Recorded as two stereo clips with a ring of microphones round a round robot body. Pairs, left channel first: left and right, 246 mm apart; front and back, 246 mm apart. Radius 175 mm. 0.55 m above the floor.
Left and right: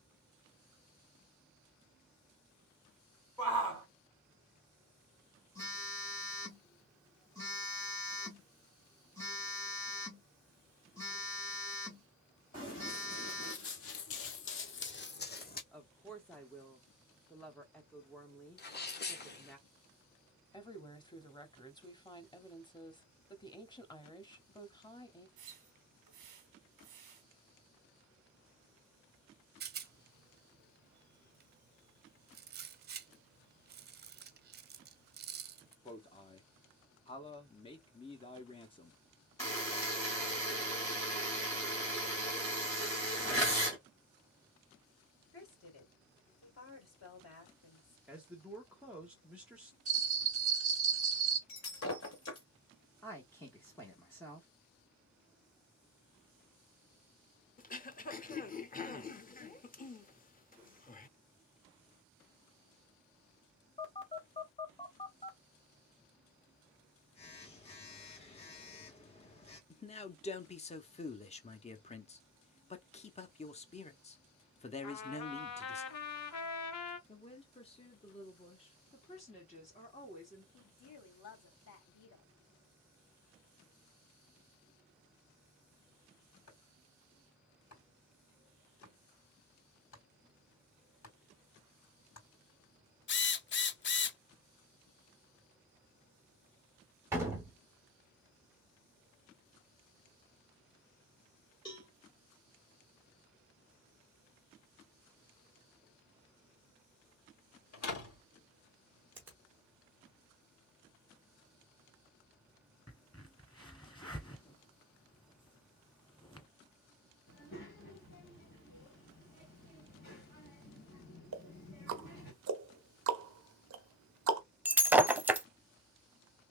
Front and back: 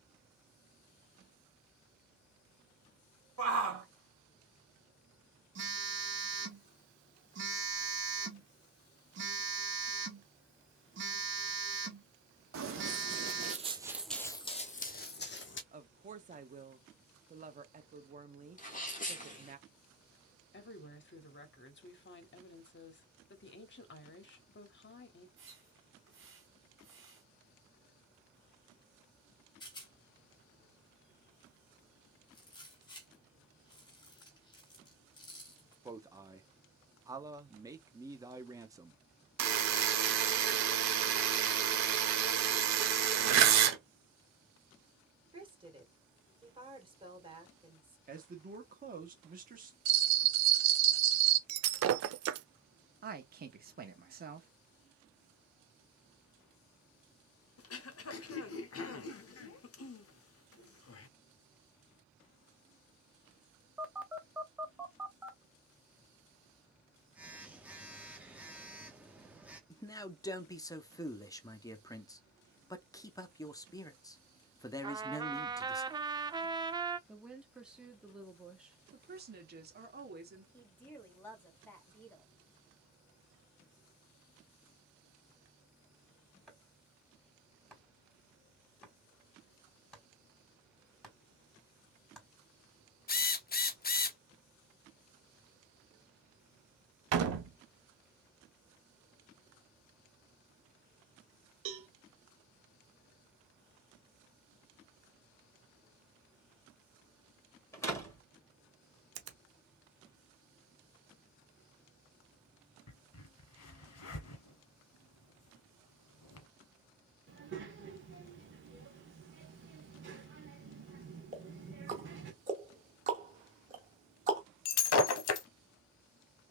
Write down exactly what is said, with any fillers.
Fuck! Of course I will, the lover echoed warmly. Everywhere through the records we find evidences that the ancient Irish, both high and... Quoth I, Allah make me thy ransom. Chris did it. He fired a spell back and... As the door closed, Mister S I can't explain it myself. Now don't be so foolish, my dear Prince, but keep up your spirits, for there is no need to dis- The wind pursued the little bush. The personages are always in... He dearly loves a fat beetle.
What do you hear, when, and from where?
3.4 s a shout: 170° right, 1.3 m
5.5 s a phone buzzing: 170° left, 1.5 m
12.5 s running footsteps: 155° left, 1.3 m; by 15.6 s 40° left, 1.5 m
15.7 s a woman speaking: 175° left, 0.6 m
18.6 s a sneeze: 50° left, 1.5 m
20.5 s a woman speaking: 20° left, 1.1 m
25.4 s a splash: 120° right, 1.1 m
29.6 s a rattle: 65° right, 0.6 m
35.9 s a man speaking: 125° left, 0.6 m
39.4 s a buzzer: 170° left, 1.0 m
45.3 s a woman speaking: 110° left, 2.5 m
48.1 s a man speaking: 170° right, 0.9 m
49.9 s a bell: 160° right, 0.6 m
51.5 s breaking glass: 145° left, 0.5 m
53.0 s a man speaking: 165° left, 0.9 m
57.6 s throat clearing: 30° left, 0.8 m
63.8 s a phone buzzing: 105° left, 1.0 m
69.7 s a man speaking: 60° left, 0.7 m
74.8 s a trumpet: 105° left, 0.6 m
77.1 s a woman speaking: 100° left, 1.1 m
78.9 s a woman speaking: 150° left, 1.5 m
80.5 s a woman speaking: 85° left, 2 m
86.5 s chopping: 90° left, 3 m
93.1 s a drill: 50° left, 0.7 m
97.1 s a door slam: 170° right, 0.7 m
101.7 s a cowbell: 165° left, 1.5 m
107.7 s a door slam: 80° left, 2.0 m
109.2 s a finger snap: 170° right, 0.7 m
112.9 s a crack: 20° left, 1.2 m
117.3 s a child speaking: 145° left, 1.5 m
121.3 s ticking: 120° right, 0.6 m
124.7 s breaking glass: 5° right, 0.6 m